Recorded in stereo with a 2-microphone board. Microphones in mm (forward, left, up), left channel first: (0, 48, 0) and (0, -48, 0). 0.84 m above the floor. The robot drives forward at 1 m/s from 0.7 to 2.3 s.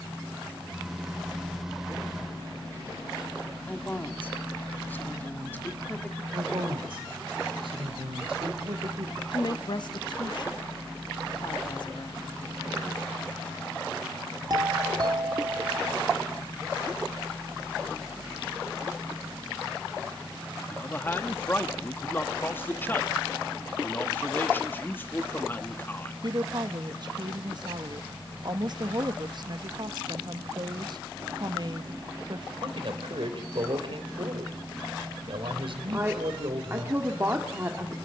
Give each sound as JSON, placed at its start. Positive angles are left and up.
{"t": 3.7, "sound": "a woman speaking", "side_deg": 20, "distance_m": 2.5}
{"t": 6.3, "sound": "a woman speaking", "side_deg": -60, "distance_m": 2.5}
{"t": 9.3, "sound": "a woman speaking", "side_deg": 50, "distance_m": 1.4}
{"t": 14.5, "sound": "a doorbell", "side_deg": -45, "distance_m": 2.5}
{"t": 20.7, "sound": "a man speaking", "side_deg": 20, "distance_m": 1.5}
{"t": 26.2, "sound": "a woman speaking", "side_deg": -50, "distance_m": 1.3}
{"t": 32.6, "sound": "a man speaking", "side_deg": -65, "distance_m": 4.0}
{"t": 35.9, "sound": "a woman speaking", "side_deg": -25, "distance_m": 1.9}